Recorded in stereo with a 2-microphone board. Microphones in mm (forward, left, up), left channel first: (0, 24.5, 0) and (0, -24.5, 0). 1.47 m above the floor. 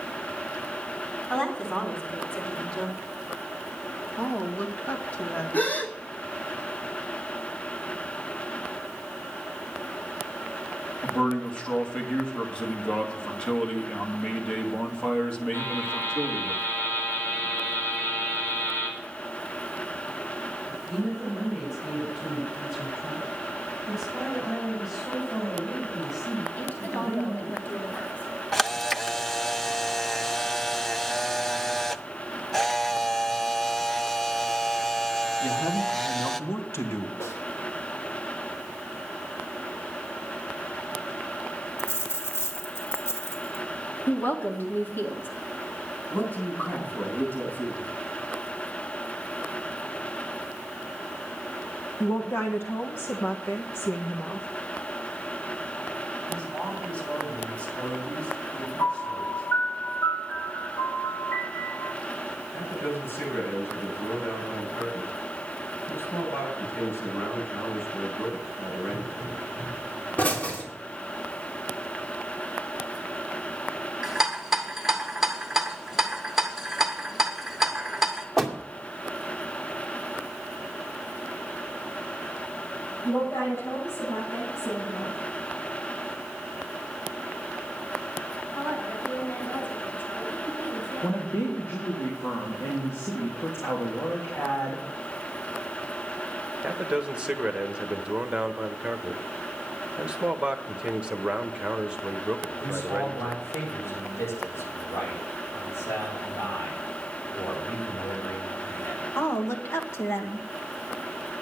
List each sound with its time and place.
1.3 s a woman speaking: 20° left (ahead or behind), 3.5 m
4.2 s a woman speaking: 30° left (ahead or behind), 2 m
5.5 s a gasp: 40° left (ahead or behind), 1.2 m
11.0 s a man speaking: 20° left (ahead or behind), 2.5 m
15.5 s a buzzer: 40° left (ahead or behind), 8 m
20.7 s a woman speaking: 5° right (ahead or behind), 5.5 m
26.6 s a woman speaking: 35° left (ahead or behind), 3 m
28.5 s a camera shutter: 5° left (ahead or behind), 0.7 m
35.4 s a man speaking: 65° left (ahead or behind), 2.5 m
37.2 s a snare drum: 75° left (ahead or behind), 7.5 m
41.8 s a dropped coin: 70° left (ahead or behind), 3.5 m
44.1 s a woman speaking: 45° left (ahead or behind), 2.5 m
46.1 s a man speaking: 35° left (ahead or behind), 9.5 m
52.0 s a woman speaking: 55° left (ahead or behind), 1.1 m
56.2 s a man speaking: 20° left (ahead or behind), 7 m
58.8 s a piano: 55° left (ahead or behind), 8 m
62.5 s a man speaking: 50° left (ahead or behind), 9 m
68.9 s a pop: 30° left (ahead or behind), 3.5 m
74.0 s a rattle: 10° right (ahead or behind), 1.7 m
78.4 s a door slam: centre (ahead or behind), 2.5 m
83.0 s a woman speaking: 55° left (ahead or behind), 7.5 m
88.5 s a woman speaking: 40° left (ahead or behind), 9.5 m
91.0 s a woman speaking: 55° left (ahead or behind), 3 m
96.6 s a man speaking: 25° right (ahead or behind), 1.3 m
102.6 s a man speaking: 60° left (ahead or behind), 9 m
109.2 s a woman speaking: 60° left (ahead or behind), 2 m